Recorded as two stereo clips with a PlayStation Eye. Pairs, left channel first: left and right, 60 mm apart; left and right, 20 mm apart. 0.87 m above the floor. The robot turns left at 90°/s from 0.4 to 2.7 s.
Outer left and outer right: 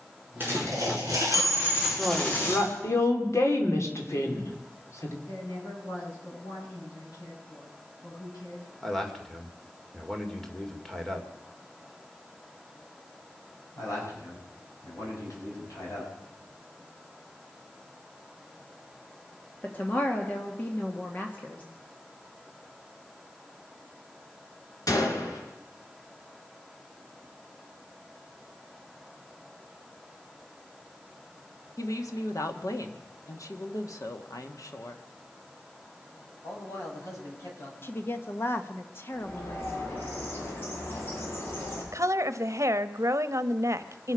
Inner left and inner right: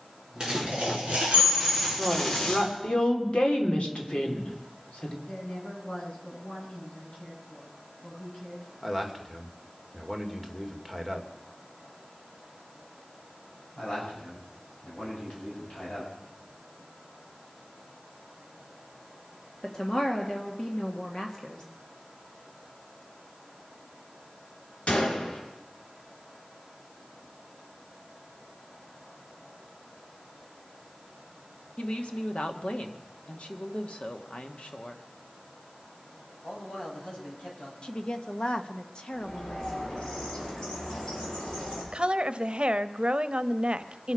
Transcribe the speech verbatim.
So that the old game, Mister Finn? Said it. There never was but one him I cared for. Or who cared? I laughed at him. I wanted you to leave him tied up. I laughed at him. I wanted you to leave him tied up. But tomorrow there will be no more masters. He leaves me without blame, and she will live so, I am sure. All the while the husband kept on. She begets a laugh and a terrible mess. Color of the hair growing on the neck.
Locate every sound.
0.4 s a dropped coin: 35° right, 5.5 m; by 2.6 s 120° left, 5.5 m
2.0 s a woman speaking: 175° right, 3 m; by 5.2 s 120° left, 3 m
5.3 s a woman speaking: 75° left (ahead or behind), 9.5 m
8.8 s a man speaking: 10° left (ahead or behind), 2.5 m
13.8 s a man speaking: 65° left (ahead or behind), 7.5 m
19.6 s a woman speaking: 30° left (ahead or behind), 1.7 m
24.9 s a gunshot: 75° left (ahead or behind), 3 m
31.8 s a woman speaking: 65° left (ahead or behind), 1.6 m
36.4 s a man speaking: 55° left (ahead or behind), 6.5 m
37.8 s a woman speaking: 45° left (ahead or behind), 1.3 m
39.1 s a bird: 40° left (ahead or behind), 9 m
41.9 s a woman speaking: 55° right (ahead or behind), 0.8 m